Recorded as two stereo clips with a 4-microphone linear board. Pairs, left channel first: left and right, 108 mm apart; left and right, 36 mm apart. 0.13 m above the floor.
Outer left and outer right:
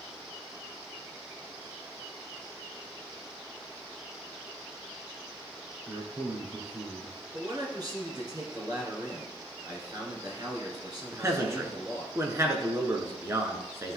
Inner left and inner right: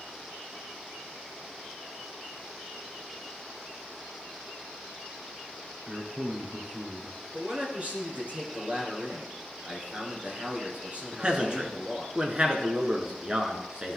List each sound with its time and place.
5.9 s a man speaking: 40° right (ahead or behind), 1.4 m
7.3 s a man speaking: 40° right (ahead or behind), 1.7 m
11.1 s a man speaking: 25° right (ahead or behind), 1.2 m